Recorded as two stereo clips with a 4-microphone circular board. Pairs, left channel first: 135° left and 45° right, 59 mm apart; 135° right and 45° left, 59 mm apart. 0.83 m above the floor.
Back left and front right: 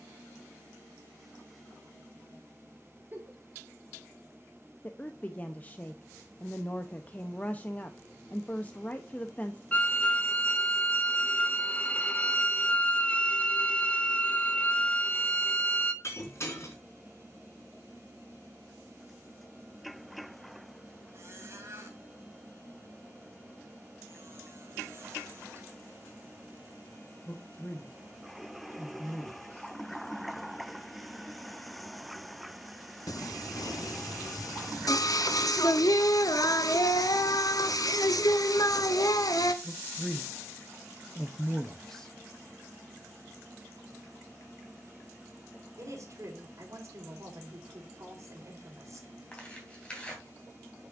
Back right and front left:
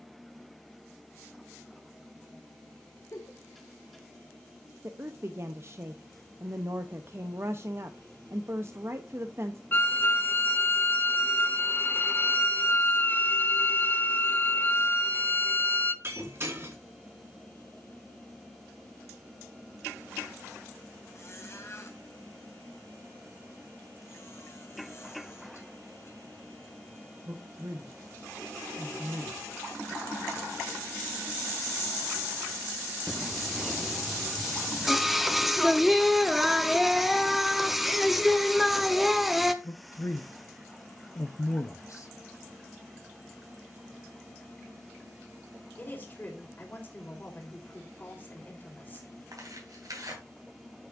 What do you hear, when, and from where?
3.1 s a giggle: 100° right, 1.9 m
4.8 s a woman speaking: 75° left, 0.6 m
9.7 s a violin: 170° right, 0.8 m
16.0 s breaking glass: 90° left, 3.5 m
21.1 s a squeak: 85° right, 2.5 m
27.2 s a man speaking: 75° left, 1.0 m
33.1 s singing: 135° left, 0.7 m
39.6 s a man speaking: 145° right, 0.6 m
45.8 s a woman speaking: 75° right, 3.5 m
49.3 s tearing paper: 65° left, 3 m